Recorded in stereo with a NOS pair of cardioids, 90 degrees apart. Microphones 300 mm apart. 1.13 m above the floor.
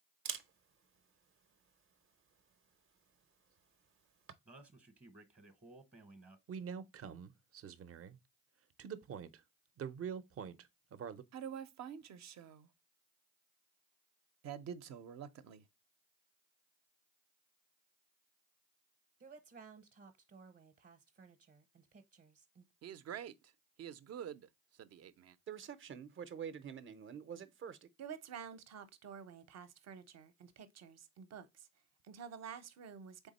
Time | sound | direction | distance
0.2 | a camera shutter | 45° right | 0.7 m
4.5 | a man speaking | 20° right | 0.7 m
6.5 | a man speaking | 45° right | 0.6 m
11.3 | a woman speaking | 65° right | 0.6 m
14.4 | a man speaking | 60° right | 0.6 m
19.2 | a woman speaking | 35° right | 0.8 m
22.8 | a man speaking | 55° right | 0.5 m
25.5 | a man speaking | 40° right | 0.6 m
28.0 | a woman speaking | 55° right | 0.7 m